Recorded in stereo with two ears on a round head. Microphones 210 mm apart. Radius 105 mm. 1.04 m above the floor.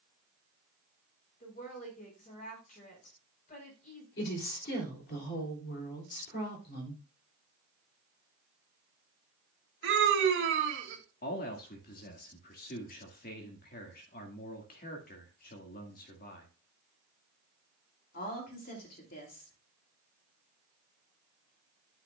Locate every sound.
1.4 s a woman speaking: 35° left (ahead or behind), 4.5 m
4.2 s a woman speaking: 45° left (ahead or behind), 3 m
9.8 s a scream: 55° right (ahead or behind), 2 m
11.2 s a man speaking: 40° left (ahead or behind), 1.7 m
18.1 s a woman speaking: 40° left (ahead or behind), 2.5 m